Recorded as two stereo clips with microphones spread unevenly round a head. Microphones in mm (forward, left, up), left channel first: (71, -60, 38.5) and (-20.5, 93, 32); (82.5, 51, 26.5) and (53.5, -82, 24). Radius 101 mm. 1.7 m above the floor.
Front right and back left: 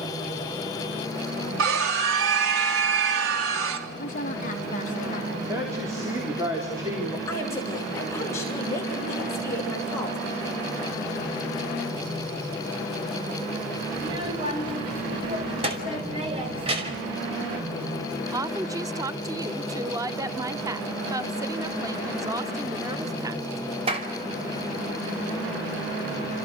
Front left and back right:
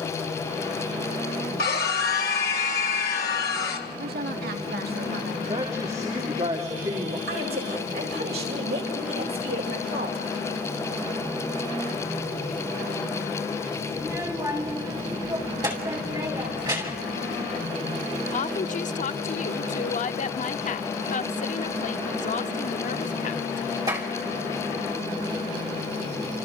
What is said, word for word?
Can't you see the guy's keen? I did it. I punished me. Make the kids feel my fault. No one said later. Often choose talk to you to lie at my cat about sitting up late, exhausting the nervous cat.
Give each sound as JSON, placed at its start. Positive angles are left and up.
{"t": 1.6, "sound": "a scream", "azimuth_deg": 115, "distance_m": 3.5}
{"t": 4.0, "sound": "a woman speaking", "azimuth_deg": -115, "distance_m": 2.5}
{"t": 5.5, "sound": "a woman speaking", "azimuth_deg": -165, "distance_m": 4.5}
{"t": 7.3, "sound": "a woman speaking", "azimuth_deg": -135, "distance_m": 8.5}
{"t": 13.9, "sound": "a child speaking", "azimuth_deg": -175, "distance_m": 5.5}
{"t": 18.3, "sound": "a woman speaking", "azimuth_deg": 50, "distance_m": 1.2}
{"t": 23.9, "sound": "a clap", "azimuth_deg": -175, "distance_m": 3.0}